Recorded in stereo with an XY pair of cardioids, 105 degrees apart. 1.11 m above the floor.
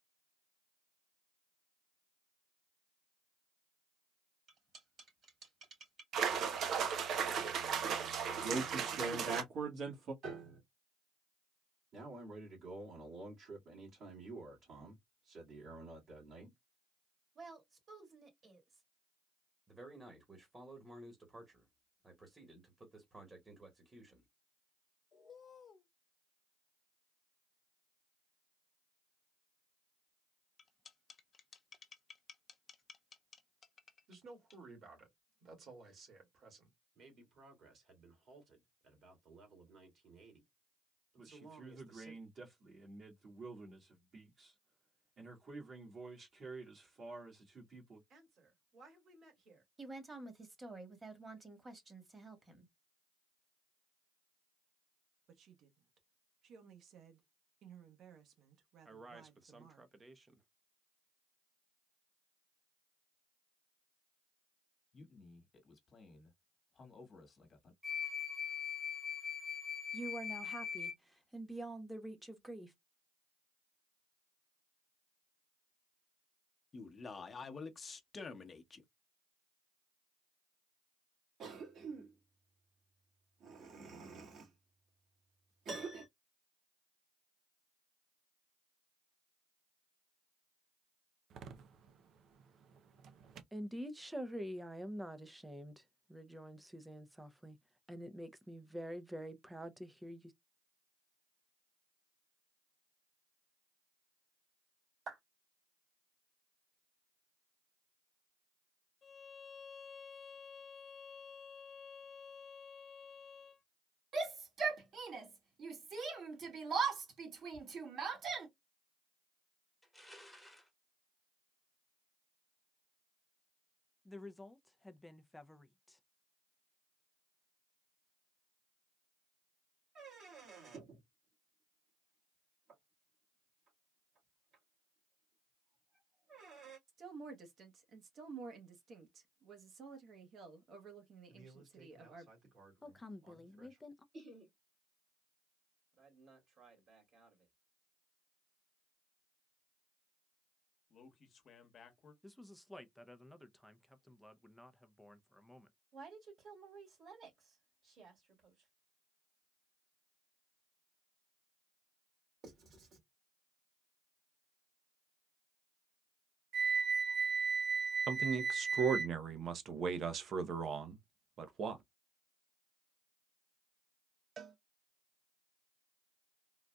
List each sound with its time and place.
4.5 s cutlery clinking: 55° right, 2.5 m
6.1 s a splash: 65° right, 0.7 m
8.4 s a man speaking: 65° right, 1.6 m
10.2 s a piano: 65° right, 2.5 m
11.9 s a man speaking: 60° right, 2 m
17.4 s a woman speaking: 45° right, 1.9 m
19.7 s a man speaking: 25° right, 1.4 m
25.1 s a bird: 45° left, 1.2 m
30.6 s cutlery clinking: 45° left, 0.6 m
34.1 s a man speaking: 55° right, 2 m
37.0 s a man speaking: 55° right, 2.5 m
41.2 s a man speaking: 50° right, 1.8 m
48.1 s a woman speaking: 50° right, 2 m
49.8 s a woman speaking: 20° right, 1.5 m
55.3 s a woman speaking: 65° right, 1.2 m
58.9 s a man speaking: 20° right, 0.8 m
64.9 s a man speaking: 45° left, 1.4 m
67.8 s a flute: 5° left, 1.0 m
69.9 s a woman speaking: 5° right, 1.1 m
76.7 s a man speaking: 35° left, 0.9 m
81.4 s a cough: 60° right, 1.8 m
85.7 s a piano: 60° right, 2.5 m
91.3 s a door slam: 60° right, 0.5 m
93.5 s a woman speaking: 5° right, 0.6 m
105.1 s a clap: 55° right, 2.5 m
109.0 s a violin: 40° left, 0.7 m
114.1 s a shout: 55° right, 1.8 m
119.8 s crushing: straight ahead, 1.2 m
124.0 s a woman speaking: 10° left, 0.5 m
129.9 s a squeak: 60° right, 1.9 m
136.9 s a woman speaking: 55° right, 1.2 m
141.3 s a man speaking: 45° right, 1.7 m
142.8 s a woman speaking: 20° left, 0.6 m
144.1 s laughter: 45° right, 2.5 m
145.9 s a man speaking: 55° right, 2 m
150.9 s a man speaking: 55° left, 1.1 m
152.2 s a man speaking: 5° left, 0.6 m
155.9 s a woman speaking: 50° right, 2.5 m
162.4 s writing: 55° right, 2 m
166.5 s a flute: 60° right, 0.6 m
168.1 s a man speaking: 55° right, 0.8 m
174.4 s a cowbell: 45° right, 0.5 m